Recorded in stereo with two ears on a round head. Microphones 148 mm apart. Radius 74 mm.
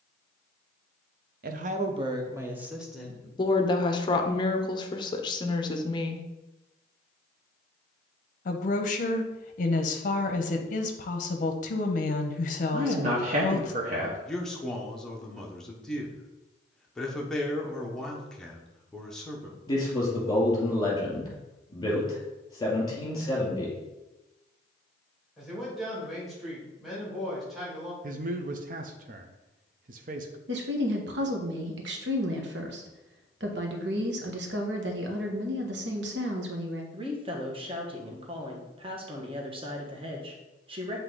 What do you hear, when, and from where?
1.4 s a woman speaking: 60° right (ahead or behind), 0.7 m; by 3.3 s 5° left (ahead or behind), 1.2 m
3.4 s a woman speaking: 25° left (ahead or behind), 0.7 m
8.4 s a woman speaking: 50° left (ahead or behind), 0.7 m
12.7 s a woman speaking: 45° right (ahead or behind), 1.0 m
14.3 s a man speaking: 5° left (ahead or behind), 1.1 m
19.7 s a man speaking: 25° left (ahead or behind), 2.5 m
25.4 s a man speaking: centre (ahead or behind), 3 m
28.0 s a man speaking: 50° right (ahead or behind), 0.6 m
30.5 s a woman speaking: 75° right (ahead or behind), 1.2 m
36.9 s a woman speaking: 35° right (ahead or behind), 1.1 m